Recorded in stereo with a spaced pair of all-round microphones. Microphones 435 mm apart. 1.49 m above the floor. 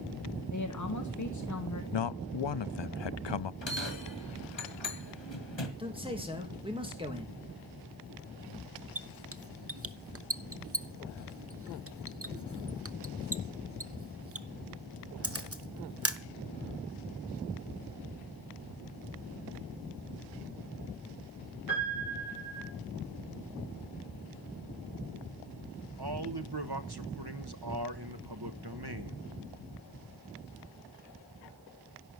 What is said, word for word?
They had almost reached Elmhurst. Not one of them had come up. Don't say so. We must go in. All LibriVox recordings are in the public domain.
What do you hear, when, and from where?
0.5 s a woman speaking: 40° left (ahead or behind), 1.2 m
1.9 s a man speaking: 75° left (ahead or behind), 0.6 m
3.6 s a bell: 90° left, 2 m
5.8 s a man speaking: 10° right (ahead or behind), 2.5 m
8.9 s a squeak: 30° right (ahead or behind), 0.6 m
15.2 s a camera shutter: 30° right (ahead or behind), 1.1 m
21.7 s a piano: 25° left (ahead or behind), 5.5 m
26.0 s a man speaking: 60° right (ahead or behind), 1.3 m